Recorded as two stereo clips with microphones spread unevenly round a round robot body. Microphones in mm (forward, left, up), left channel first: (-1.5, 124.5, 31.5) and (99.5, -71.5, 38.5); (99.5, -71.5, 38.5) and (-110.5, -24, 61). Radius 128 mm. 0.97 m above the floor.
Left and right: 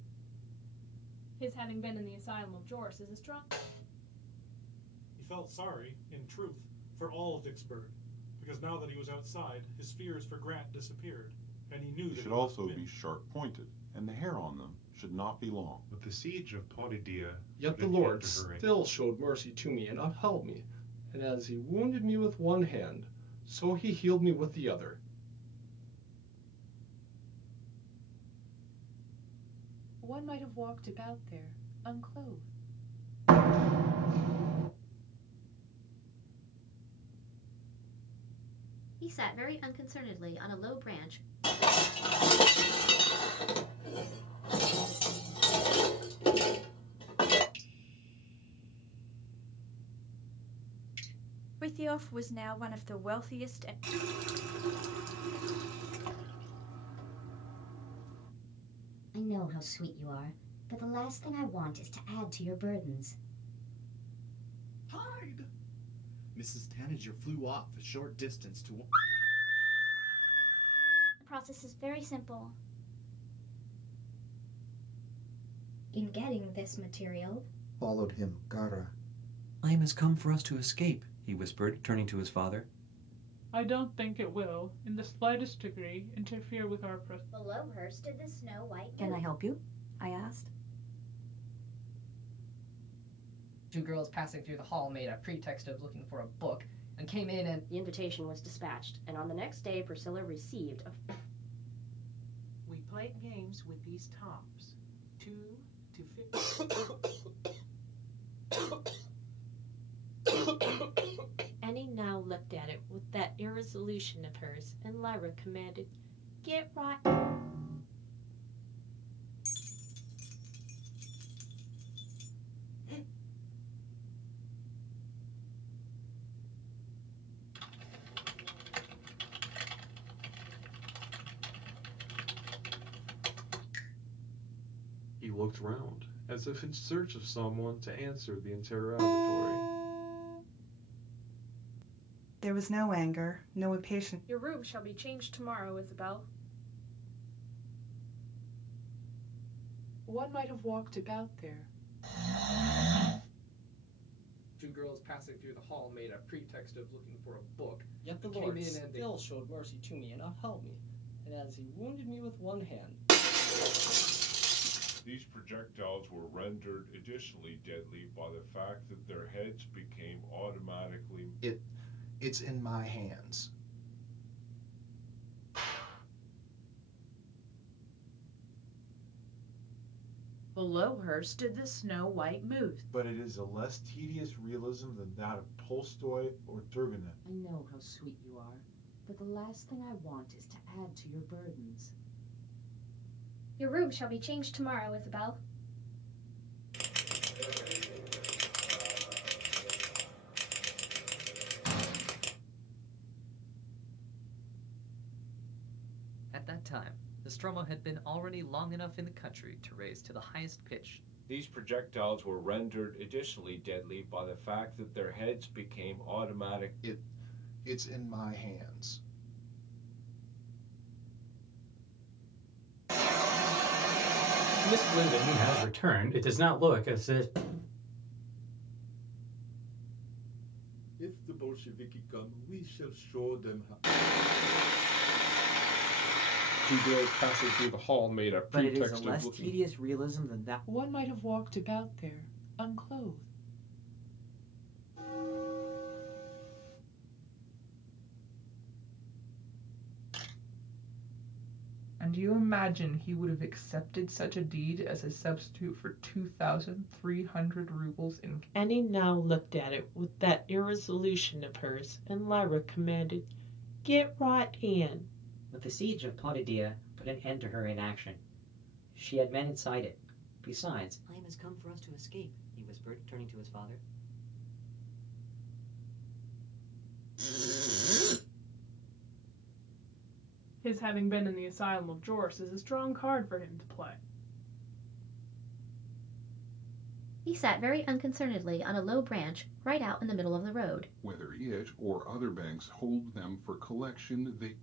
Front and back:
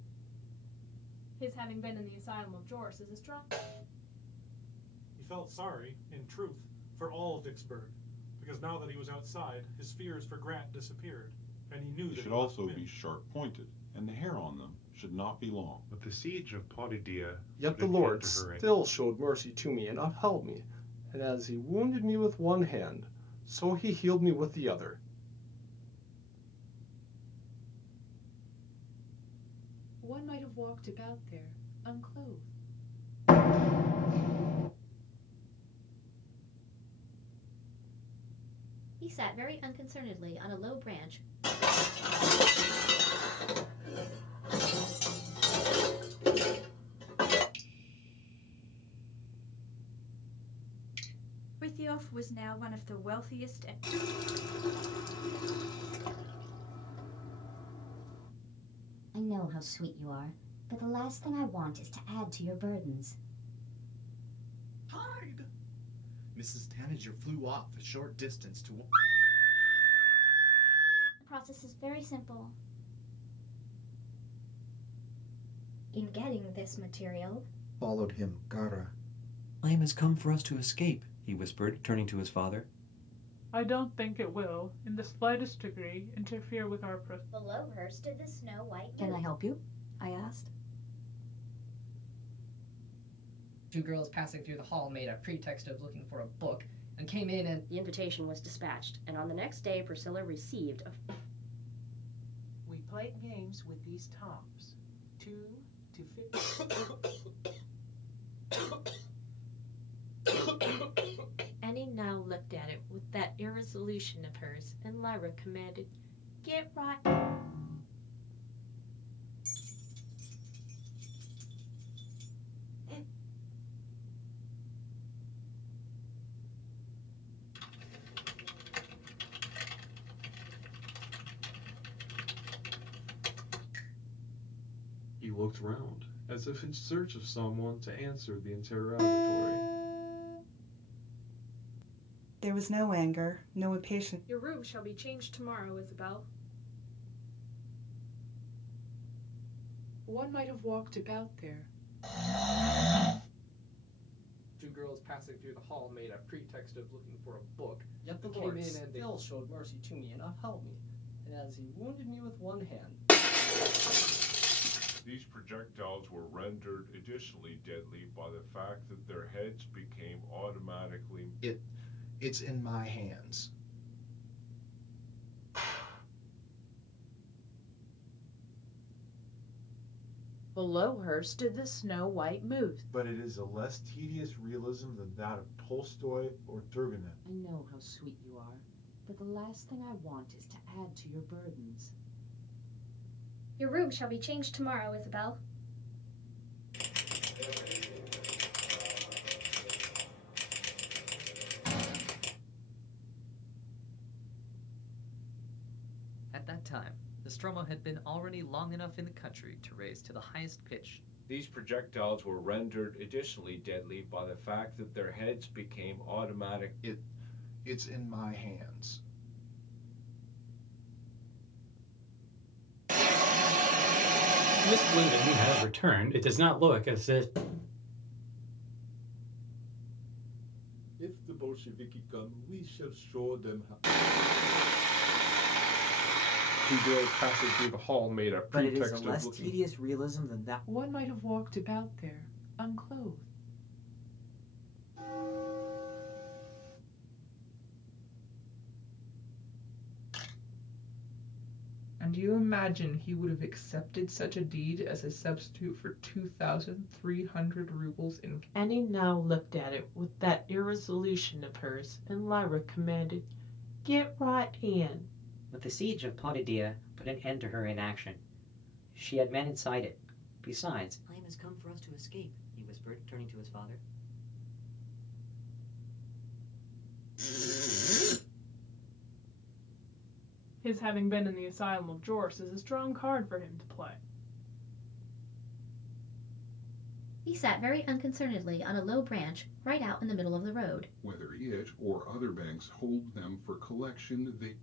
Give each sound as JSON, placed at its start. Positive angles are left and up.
{"t": 1.4, "sound": "a woman speaking", "azimuth_deg": 60, "distance_m": 1.0}
{"t": 3.5, "sound": "a snare drum", "azimuth_deg": 125, "distance_m": 0.7}
{"t": 5.2, "sound": "a man speaking", "azimuth_deg": 85, "distance_m": 1.1}
{"t": 12.1, "sound": "a man speaking", "azimuth_deg": 5, "distance_m": 0.7}
{"t": 15.9, "sound": "a man speaking", "azimuth_deg": -85, "distance_m": 0.9}
{"t": 17.6, "sound": "a man speaking", "azimuth_deg": -115, "distance_m": 0.6}
{"t": 30.0, "sound": "a woman speaking", "azimuth_deg": 20, "distance_m": 1.2}
{"t": 33.3, "sound": "a door slam", "azimuth_deg": -65, "distance_m": 0.6}
{"t": 39.0, "sound": "a woman speaking", "azimuth_deg": 105, "distance_m": 0.7}
{"t": 41.4, "sound": "dishes clattering", "azimuth_deg": 50, "distance_m": 0.7}
{"t": 47.5, "sound": "dripping", "azimuth_deg": -140, "distance_m": 1.0}
{"t": 51.6, "sound": "a woman speaking", "azimuth_deg": 25, "distance_m": 0.7}
{"t": 53.8, "sound": "a running tap", "azimuth_deg": -85, "distance_m": 0.6}
{"t": 59.1, "sound": "a woman speaking", "azimuth_deg": 95, "distance_m": 1.3}
{"t": 64.9, "sound": "a man speaking", "azimuth_deg": 155, "distance_m": 0.9}
{"t": 68.9, "sound": "a scream", "azimuth_deg": -160, "distance_m": 1.2}
{"t": 71.2, "sound": "a woman speaking", "azimuth_deg": 30, "distance_m": 0.8}
{"t": 75.9, "sound": "a woman speaking", "azimuth_deg": 70, "distance_m": 1.0}
{"t": 77.8, "sound": "a man speaking", "azimuth_deg": 60, "distance_m": 0.6}
{"t": 79.6, "sound": "a man speaking", "azimuth_deg": -40, "distance_m": 0.6}
{"t": 83.5, "sound": "a woman speaking", "azimuth_deg": -55, "distance_m": 0.6}
{"t": 87.3, "sound": "a woman speaking", "azimuth_deg": -145, "distance_m": 1.1}
{"t": 89.0, "sound": "a woman speaking", "azimuth_deg": 10, "distance_m": 0.7}
{"t": 93.7, "sound": "a man speaking", "azimuth_deg": -155, "distance_m": 1.3}
{"t": 97.7, "sound": "a woman speaking", "azimuth_deg": -155, "distance_m": 0.7}
{"t": 101.1, "sound": "a snare drum", "azimuth_deg": 105, "distance_m": 0.8}
{"t": 102.7, "sound": "a woman speaking", "azimuth_deg": -80, "distance_m": 1.1}
{"t": 106.3, "sound": "a cough", "azimuth_deg": 10, "distance_m": 0.9}
{"t": 111.6, "sound": "a woman speaking", "azimuth_deg": -10, "distance_m": 0.8}
{"t": 117.0, "sound": "a piano", "azimuth_deg": 15, "distance_m": 0.7}
{"t": 119.5, "sound": "keys jangling", "azimuth_deg": 95, "distance_m": 0.7}
{"t": 122.9, "sound": "breathing", "azimuth_deg": 100, "distance_m": 1.0}
{"t": 127.5, "sound": "typing on a keyboard", "azimuth_deg": 25, "distance_m": 1.3}
{"t": 133.7, "sound": "a finger snap", "azimuth_deg": 85, "distance_m": 0.6}
{"t": 135.2, "sound": "a man speaking", "azimuth_deg": 15, "distance_m": 1.1}
{"t": 139.0, "sound": "a guitar", "azimuth_deg": -35, "distance_m": 0.6}
{"t": 142.4, "sound": "a woman speaking", "azimuth_deg": -155, "distance_m": 0.6}
{"t": 144.3, "sound": "a woman speaking", "azimuth_deg": 20, "distance_m": 1.2}
{"t": 150.1, "sound": "a woman speaking", "azimuth_deg": -155, "distance_m": 0.9}
{"t": 152.0, "sound": "snoring", "azimuth_deg": -100, "distance_m": 0.9}
{"t": 154.6, "sound": "a man speaking", "azimuth_deg": 80, "distance_m": 0.8}
{"t": 158.0, "sound": "a man speaking", "azimuth_deg": 60, "distance_m": 0.9}
{"t": 163.1, "sound": "breaking glass", "azimuth_deg": -95, "distance_m": 0.6}
{"t": 165.1, "sound": "a man speaking", "azimuth_deg": 70, "distance_m": 1.0}
{"t": 171.4, "sound": "a man speaking", "azimuth_deg": 15, "distance_m": 1.2}
{"t": 175.5, "sound": "a gunshot", "azimuth_deg": -125, "distance_m": 0.9}
{"t": 180.6, "sound": "a woman speaking", "azimuth_deg": -80, "distance_m": 0.7}
{"t": 182.9, "sound": "a man speaking", "azimuth_deg": 55, "distance_m": 0.9}
{"t": 187.2, "sound": "a woman speaking", "azimuth_deg": 125, "distance_m": 0.6}
{"t": 193.6, "sound": "a woman speaking", "azimuth_deg": -150, "distance_m": 1.1}
{"t": 196.7, "sound": "a bell", "azimuth_deg": 25, "distance_m": 1.1}
{"t": 201.7, "sound": "a gunshot", "azimuth_deg": 100, "distance_m": 1.3}
{"t": 206.3, "sound": "a man speaking", "azimuth_deg": -25, "distance_m": 0.6}
{"t": 211.3, "sound": "a man speaking", "azimuth_deg": -10, "distance_m": 1.0}
{"t": 216.8, "sound": "a man speaking", "azimuth_deg": 60, "distance_m": 0.9}
{"t": 222.9, "sound": "a hiss", "azimuth_deg": -140, "distance_m": 0.5}
{"t": 224.6, "sound": "a man speaking", "azimuth_deg": -135, "distance_m": 0.8}
{"t": 227.3, "sound": "a thud", "azimuth_deg": 20, "distance_m": 1.4}
{"t": 231.0, "sound": "a man speaking", "azimuth_deg": 115, "distance_m": 0.8}
{"t": 233.8, "sound": "sawing", "azimuth_deg": 145, "distance_m": 0.7}
{"t": 236.7, "sound": "a man speaking", "azimuth_deg": 85, "distance_m": 0.7}
{"t": 238.5, "sound": "a man speaking", "azimuth_deg": 10, "distance_m": 0.6}
{"t": 240.7, "sound": "a woman speaking", "azimuth_deg": 60, "distance_m": 0.7}
{"t": 245.0, "sound": "a bell", "azimuth_deg": 170, "distance_m": 0.6}
{"t": 250.1, "sound": "a camera shutter", "azimuth_deg": -10, "distance_m": 0.8}
{"t": 252.0, "sound": "a woman speaking", "azimuth_deg": 20, "distance_m": 1.4}
{"t": 258.6, "sound": "a woman speaking", "azimuth_deg": 60, "distance_m": 0.6}
{"t": 265.5, "sound": "a man speaking", "azimuth_deg": -95, "distance_m": 0.8}
{"t": 271.1, "sound": "a man speaking", "azimuth_deg": -20, "distance_m": 0.9}
{"t": 277.2, "sound": "a zipper", "azimuth_deg": 0, "distance_m": 0.6}
{"t": 280.6, "sound": "a woman speaking", "azimuth_deg": 50, "distance_m": 0.8}
{"t": 287.3, "sound": "a woman speaking", "azimuth_deg": 20, "distance_m": 0.7}
{"t": 291.0, "sound": "a man speaking", "azimuth_deg": 25, "distance_m": 0.5}